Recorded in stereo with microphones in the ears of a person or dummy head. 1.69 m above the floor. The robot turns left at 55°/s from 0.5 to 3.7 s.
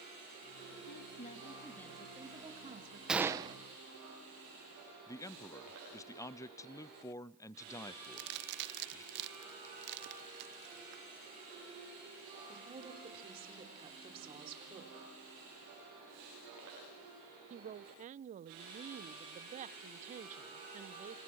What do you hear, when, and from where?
0.9 s a woman speaking: 65° left, 3 m; by 3.0 s 50° right, 3 m
3.1 s a gunshot: centre (ahead or behind), 1.3 m; by 3.6 s 25° right (ahead or behind), 1.3 m
5.1 s a man speaking: 20° left (ahead or behind), 0.6 m
8.0 s a crack: 60° right (ahead or behind), 1.1 m
12.5 s a woman speaking: 25° right (ahead or behind), 4 m
17.5 s a woman speaking: 40° right (ahead or behind), 0.9 m